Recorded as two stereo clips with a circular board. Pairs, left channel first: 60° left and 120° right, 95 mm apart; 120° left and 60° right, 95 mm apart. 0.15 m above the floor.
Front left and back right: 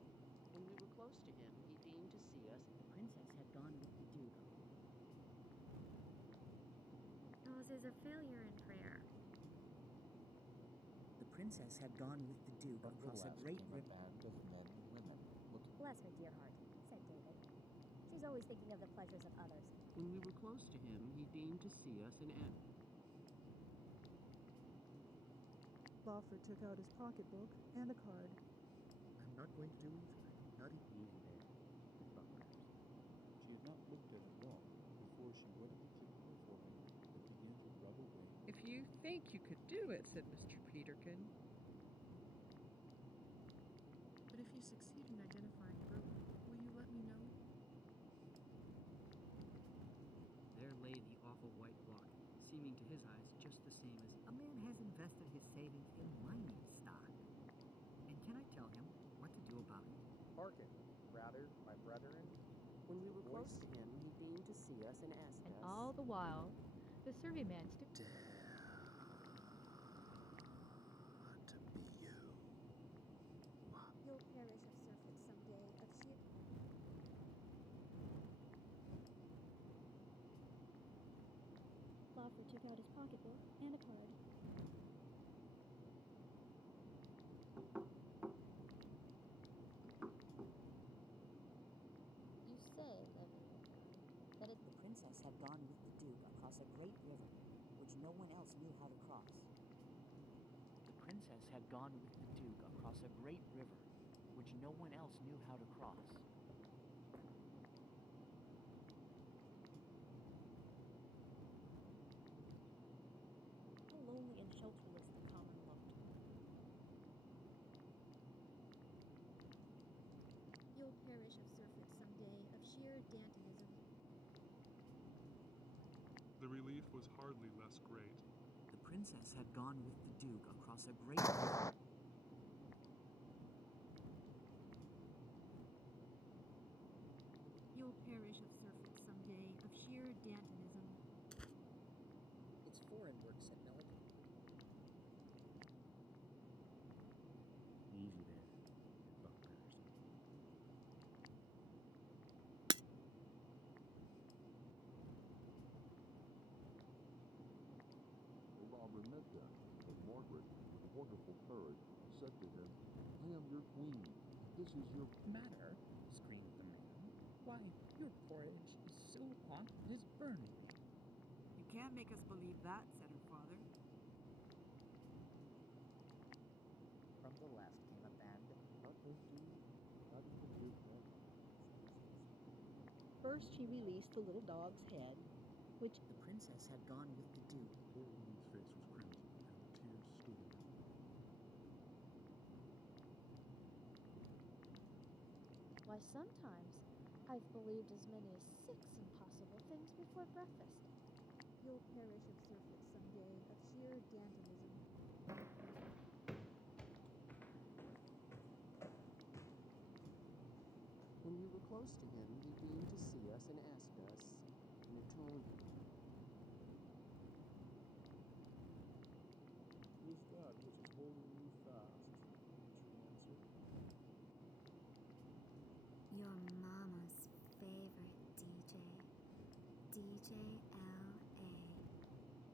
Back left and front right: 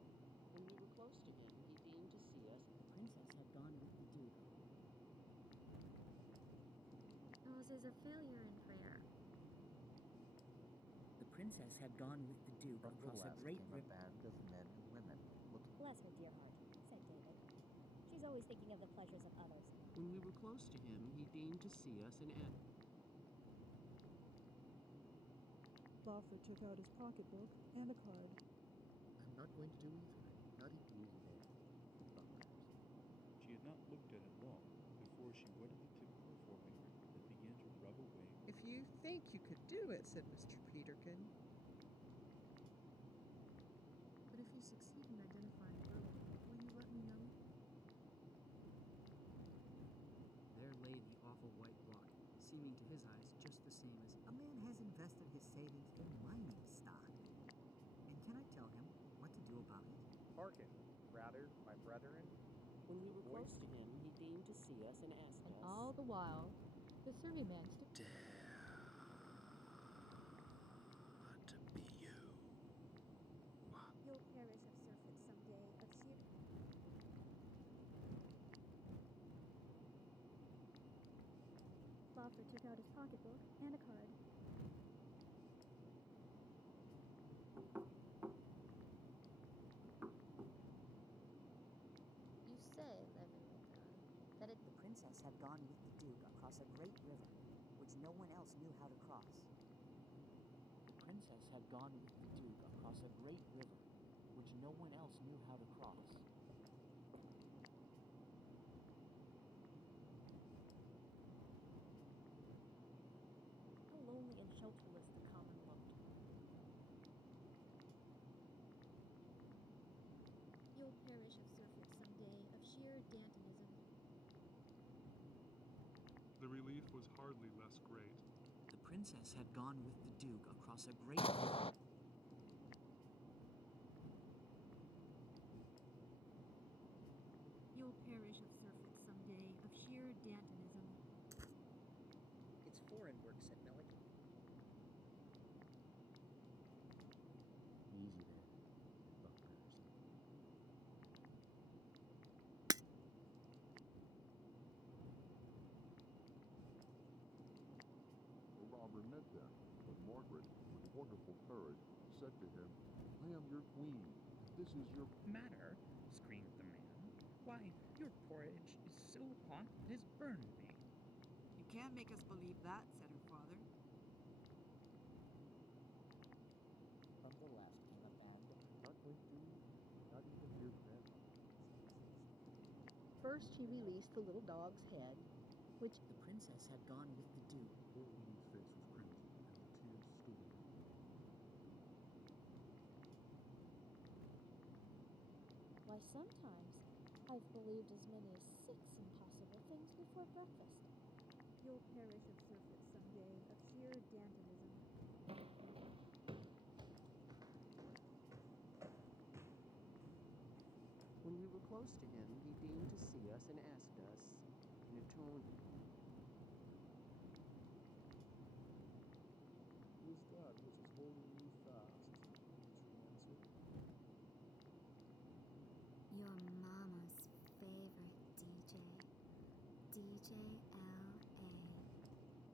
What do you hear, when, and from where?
0.5 s a woman speaking: 35° right
2.8 s a man speaking: 135° left
7.5 s a woman speaking: 55° right
11.2 s a man speaking: 175° right
12.8 s a man speaking: 115° right
15.8 s a woman speaking: 65° right
20.0 s a woman speaking: 170° right
26.1 s a woman speaking: 65° right
29.2 s a man speaking: 70° right
30.9 s a man speaking: 10° right
33.4 s a man speaking: 155° right
38.5 s a woman speaking: 170° left
44.3 s a woman speaking: 25° right
50.5 s a man speaking: 120° left
54.3 s a man speaking: 65° right
60.4 s a man speaking: 15° left
62.9 s a woman speaking: 70° right
65.5 s a woman speaking: 20° right
68.0 s whispering: 150° right
74.0 s a woman speaking: 5° left
82.2 s a woman speaking: 115° right
87.6 s knocking: 65° right
92.5 s a woman speaking: 30° left
94.7 s a man speaking: 115° right
100.9 s a man speaking: 25° right
105.8 s a thud: 60° right
113.9 s a woman speaking: 100° right
120.8 s a woman speaking: 95° left
126.4 s a man speaking: 175° left
128.7 s a man speaking: 20° left
131.2 s an explosion: 115° left
137.8 s a woman speaking: 90° right
141.3 s tearing paper: 15° right
142.7 s a man speaking: 140° right
147.9 s a man speaking: 60° right
152.7 s breaking glass: 100° right
158.6 s a man speaking: 145° right
165.3 s a man speaking: 140° right
171.6 s a woman speaking: 135° right
177.2 s a man speaking: 120° left
178.6 s a man speaking: 115° right
183.2 s a woman speaking: 105° right
186.1 s a man speaking: 85° right
187.8 s a man speaking: 145° left
195.9 s a woman speaking: 40° right
201.6 s a woman speaking: 10° left
205.3 s footsteps: 60° right; by 211.1 s 5° left
211.2 s a woman speaking: 20° left
220.0 s a man speaking: 175° left
226.1 s a woman speaking: 100° left